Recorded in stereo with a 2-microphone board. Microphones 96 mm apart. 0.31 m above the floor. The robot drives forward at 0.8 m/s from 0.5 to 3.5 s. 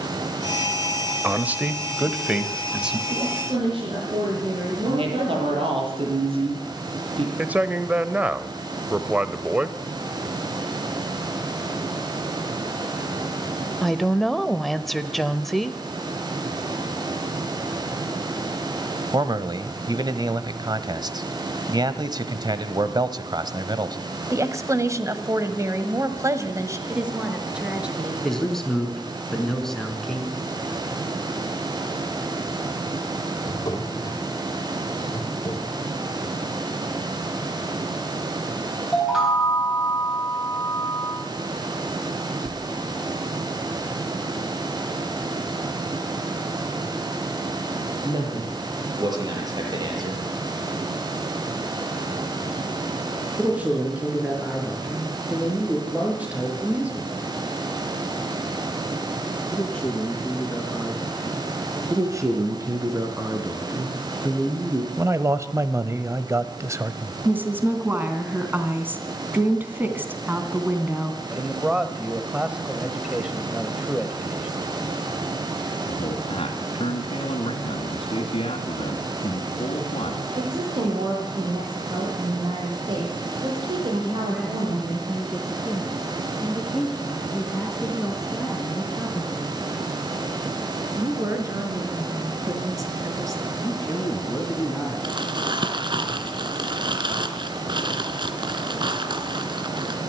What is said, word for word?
Honesty, good faith, and May cover it all, Susan. It's hanging there now, replied the boy. I don't know, answered Jonesy. Formerly, even in the Olympic contests, the athletes who contended wore belts across their middles. The explanation afforded Mary more pleasure than she did his line of the tragedy. His lips moved, but no sound came. Nothing was an unexpected answer. Little children told me that our doctrine, and when you were large type amusement. Little children told me that our doctrine. Little children told me that our doctrine, and when you were... When I lost my money, I got disheartened. Missus McGuire, her eyes dreamed fixed out the window. In the broad view, a classical education is not a true education. The existing war between Mexico and the United States was keeping California in independence, and occasionally we passed it in Australia with California. New words are written for this purpose. You children, what did you not?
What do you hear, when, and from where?
1.2 s a man speaking: 20° right (ahead or behind), 1.0 m; by 3.0 s 10° right (ahead or behind), 1.9 m
3.1 s a woman speaking: 55° right (ahead or behind), 9.5 m
4.8 s a woman speaking: 65° right (ahead or behind), 7 m
7.4 s a man speaking: 15° right (ahead or behind), 1.0 m
13.8 s a woman speaking: centre (ahead or behind), 1.0 m
19.1 s a man speaking: 45° right (ahead or behind), 1.3 m
24.3 s a woman speaking: 35° right (ahead or behind), 1.8 m
26.9 s a woman speaking: 10° right (ahead or behind), 4 m
28.2 s a man speaking: 5° left (ahead or behind), 4 m
33.4 s a drawer: 35° left (ahead or behind), 4.5 m
38.9 s a chime: 5° right (ahead or behind), 9 m
42.4 s a whoosh: 75° right (ahead or behind), 4 m
48.0 s a man speaking: 45° right (ahead or behind), 8.5 m
53.4 s a man speaking: 15° right (ahead or behind), 7 m
59.5 s a man speaking: 15° left (ahead or behind), 5 m
61.9 s a man speaking: 35° right (ahead or behind), 3.5 m
65.0 s a man speaking: 30° right (ahead or behind), 1.2 m
67.2 s a woman speaking: 20° right (ahead or behind), 3 m
71.3 s a man speaking: 10° right (ahead or behind), 1.8 m
75.9 s a man speaking: 65° left (ahead or behind), 2.5 m
80.3 s a woman speaking: 50° right (ahead or behind), 9 m
84.0 s a woman speaking: centre (ahead or behind), 3 m
91.0 s a woman speaking: 35° right (ahead or behind), 5.5 m
93.6 s a man speaking: 5° left (ahead or behind), 3.5 m
95.0 s crumpling: 55° right (ahead or behind), 1.9 m